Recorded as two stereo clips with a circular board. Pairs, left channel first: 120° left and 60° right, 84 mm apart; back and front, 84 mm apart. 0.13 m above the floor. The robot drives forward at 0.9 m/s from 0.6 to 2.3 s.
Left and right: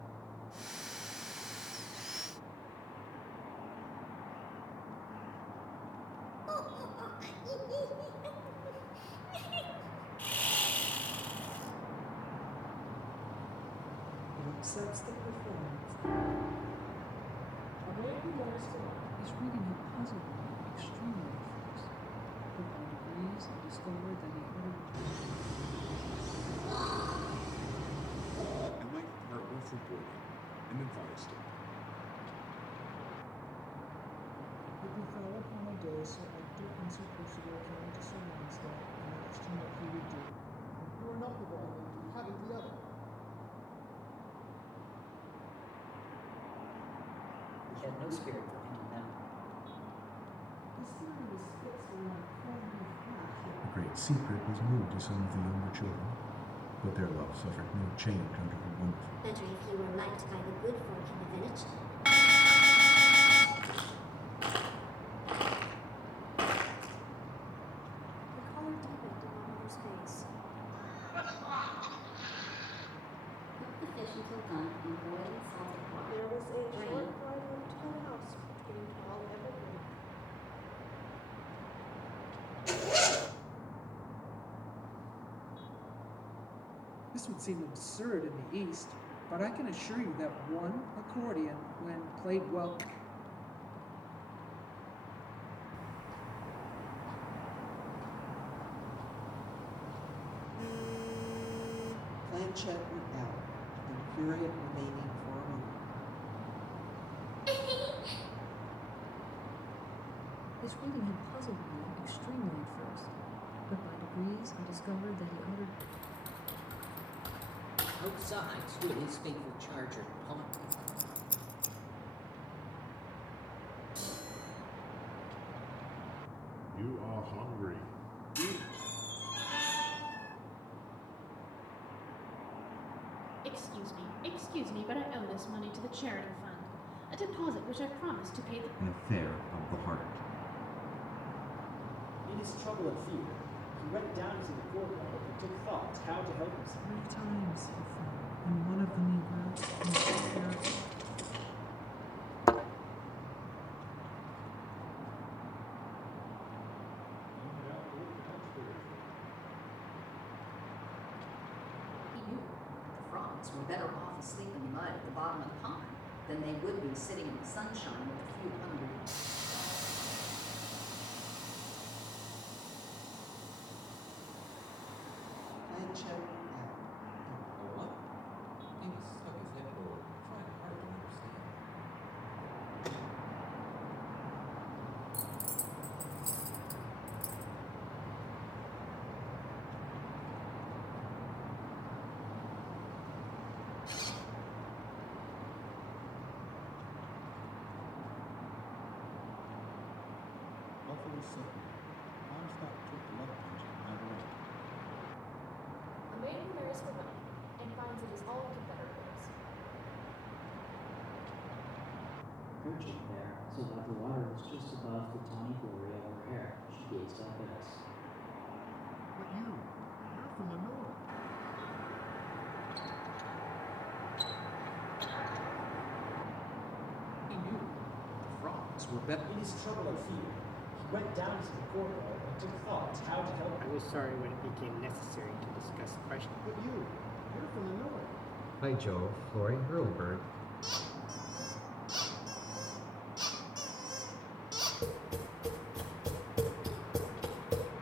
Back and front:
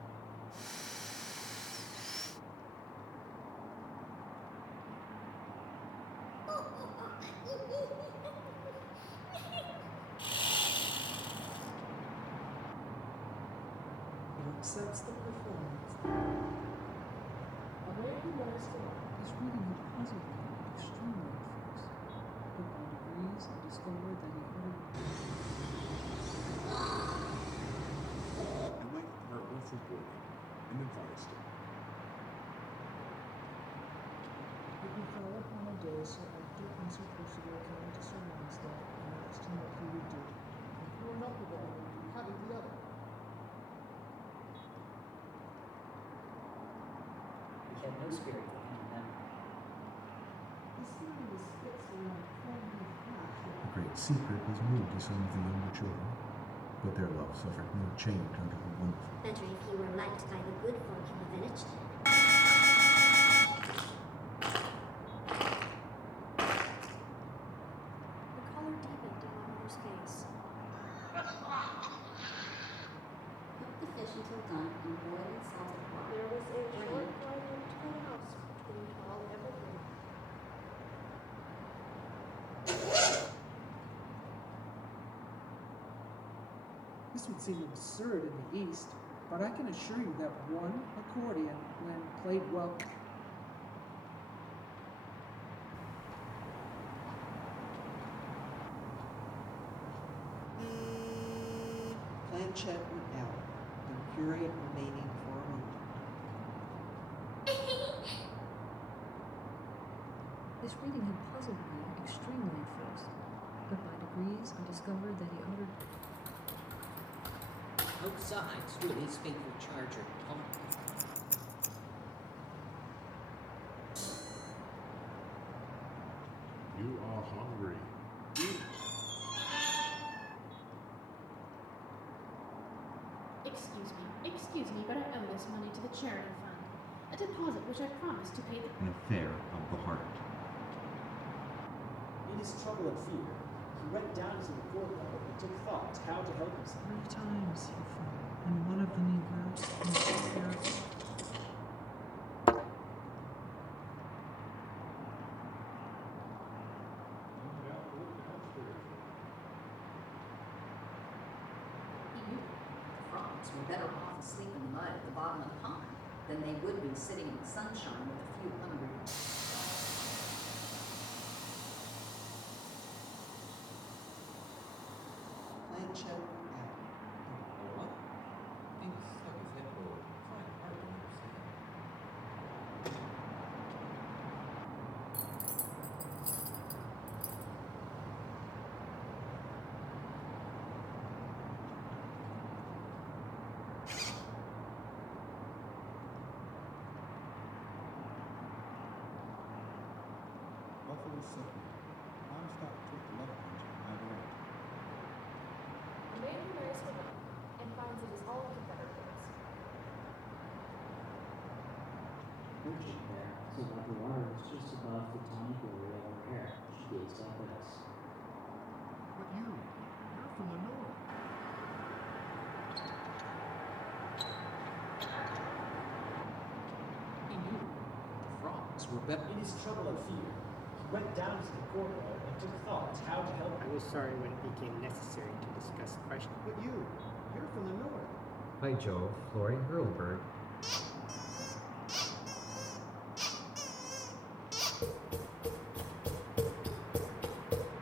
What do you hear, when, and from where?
6.5 s laughter: 155° right, 3.5 m
10.2 s sawing: 170° right, 0.8 m
14.4 s a woman speaking: 80° right, 3 m
16.0 s a piano: 120° right, 3 m
17.9 s a woman speaking: 40° right, 8 m
19.2 s a woman speaking: 145° right, 2.0 m
24.9 s laughter: 85° right, 2.5 m
28.8 s a man speaking: 150° right, 2.0 m
34.8 s a woman speaking: 25° right, 2.5 m
41.0 s a man speaking: 160° left, 3.5 m
47.6 s a man speaking: 150° right, 9 m
50.8 s a woman speaking: 45° right, 3.5 m
53.6 s a man speaking: 45° right, 1.9 m
59.2 s a woman speaking: 70° right, 2 m
62.0 s an alarm: 135° right, 1.4 m
63.6 s a crack: 75° right, 3.5 m
68.4 s a woman speaking: 170° left, 2.5 m
70.7 s a cough: 75° right, 5.5 m
73.6 s a woman speaking: 130° right, 6.5 m
76.1 s a woman speaking: 165° left, 4 m
82.7 s a zipper: 150° right, 3 m
87.1 s a woman speaking: 155° right, 1.9 m
92.8 s a finger snap: 150° left, 2.5 m
95.7 s ticking: 95° right, 2.5 m
100.6 s a phone buzzing: 170° left, 1.6 m
102.2 s a woman speaking: 95° right, 3 m
107.5 s a giggle: 95° right, 6 m
110.6 s a woman speaking: 155° left, 1.2 m
115.8 s typing on a keyboard: 60° right, 4.5 m
118.0 s a man speaking: 95° right, 4 m
120.5 s scissors: 115° left, 1.0 m
124.0 s a chime: 85° right, 5 m
126.7 s a man speaking: 100° right, 1.3 m
128.3 s a squeak: 120° left, 0.8 m
133.4 s a woman speaking: 140° right, 4.5 m
138.8 s a man speaking: 120° left, 1.4 m
142.3 s a man speaking: 125° right, 6 m
146.8 s a woman speaking: 115° left, 1.7 m
149.6 s a rattle: 145° right, 5.5 m
152.5 s a thud: 170° left, 0.8 m
157.3 s a man speaking: 95° right, 3 m
162.1 s a woman speaking: 115° right, 8.5 m
169.1 s a hiss: 95° right, 5.5 m
175.6 s a woman speaking: 90° right, 5 m
177.6 s a man speaking: 65° right, 6 m
182.8 s a microwave: 155° right, 4.5 m
185.1 s keys jangling: 55° right, 1.2 m
193.9 s a zipper: 135° left, 1.9 m
200.8 s a man speaking: 135° left, 4 m
206.1 s a woman speaking: 65° right, 6 m
212.6 s a man speaking: 150° right, 7.5 m
219.2 s a man speaking: 65° left, 1.1 m
221.1 s a doorbell: straight behind, 3 m
227.3 s a woman speaking: 170° right, 2.5 m
229.3 s a man speaking: 70° right, 8.5 m
233.6 s a man speaking: 120° right, 1.1 m
236.4 s a man speaking: 85° right, 2.0 m
238.6 s a man speaking: 175° left, 1.2 m
240.6 s a squeak: 90° right, 2.0 m
244.8 s tapping: 110° right, 3.5 m